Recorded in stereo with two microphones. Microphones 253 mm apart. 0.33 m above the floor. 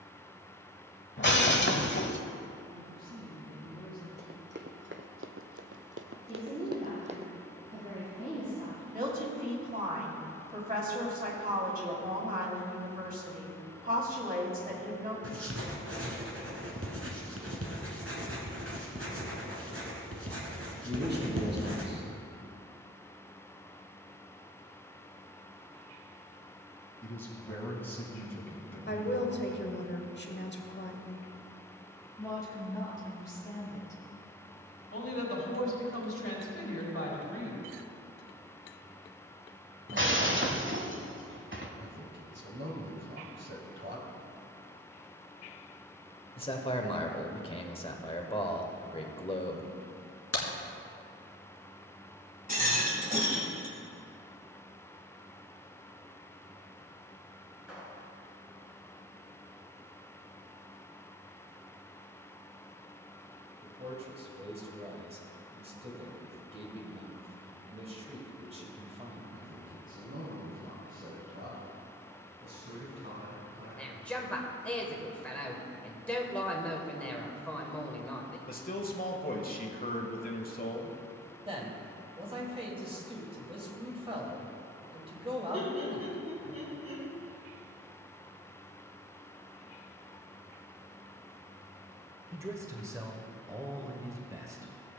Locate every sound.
1.2 s breaking glass: 45° left (ahead or behind), 0.9 m
2.7 s a woman speaking: 50° right (ahead or behind), 4 m
4.2 s running footsteps: 40° right (ahead or behind), 1.2 m; by 7.3 s 25° right (ahead or behind), 0.8 m
6.3 s a woman speaking: 35° right (ahead or behind), 3 m
8.9 s a woman speaking: 35° right (ahead or behind), 2.5 m
15.2 s writing: 65° right (ahead or behind), 1.7 m
20.8 s a man speaking: 45° right (ahead or behind), 3 m
27.0 s a man speaking: 10° left (ahead or behind), 2.5 m
28.9 s a woman speaking: 45° left (ahead or behind), 1.1 m
32.2 s a woman speaking: 15° left (ahead or behind), 1.6 m
34.9 s a woman speaking: 65° left (ahead or behind), 3 m
39.9 s breaking glass: 50° right (ahead or behind), 1.1 m
41.8 s a man speaking: 45° right (ahead or behind), 2.0 m
46.4 s a man speaking: 20° left (ahead or behind), 0.9 m
50.3 s a crack: 80° left, 2.0 m
52.5 s a rattle: 35° right (ahead or behind), 2 m
57.7 s a gunshot: 5° right (ahead or behind), 3.5 m
63.6 s a man speaking: 25° right (ahead or behind), 1.9 m
69.3 s a man speaking: 65° right (ahead or behind), 3 m
72.4 s a man speaking: 35° right (ahead or behind), 3 m
73.8 s a man speaking: 5° left (ahead or behind), 1.3 m
78.5 s a man speaking: 35° left (ahead or behind), 1.2 m
81.5 s a man speaking: 20° right (ahead or behind), 1.9 m
85.5 s laughter: 65° right (ahead or behind), 3.5 m
92.3 s a man speaking: 10° right (ahead or behind), 1.0 m